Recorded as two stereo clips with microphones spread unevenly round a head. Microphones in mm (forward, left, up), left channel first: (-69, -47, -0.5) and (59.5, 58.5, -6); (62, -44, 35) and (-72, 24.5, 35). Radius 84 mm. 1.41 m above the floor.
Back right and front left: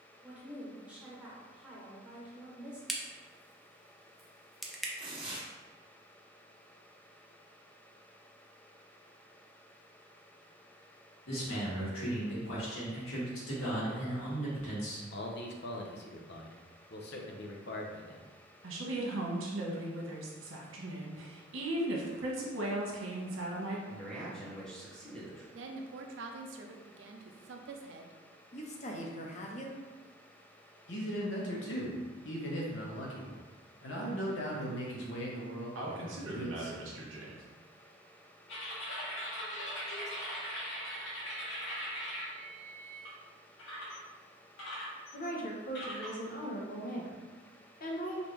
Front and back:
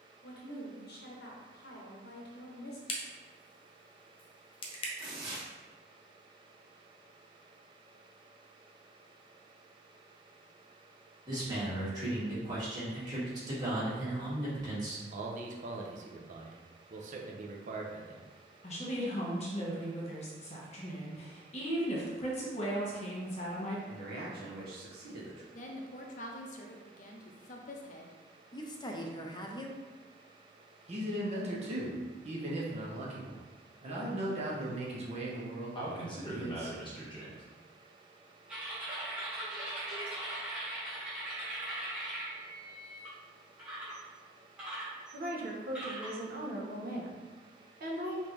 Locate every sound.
0.2 s a woman speaking: 45° right, 0.8 m
2.9 s a crack: 55° right, 0.5 m
5.0 s tearing paper: 100° left, 1.8 m
11.3 s a man speaking: 140° right, 2 m
15.1 s a man speaking: 165° right, 0.7 m
18.6 s a woman speaking: 25° left, 1.2 m
23.9 s a man speaking: 135° left, 1.2 m
25.6 s a woman speaking: 15° left, 0.5 m
28.5 s a woman speaking: 90° right, 0.7 m
30.9 s a man speaking: 160° right, 1.3 m
35.8 s a man speaking: 35° left, 1.3 m
38.5 s typing on a keyboard: 125° right, 1.7 m
45.1 s a woman speaking: straight behind, 0.9 m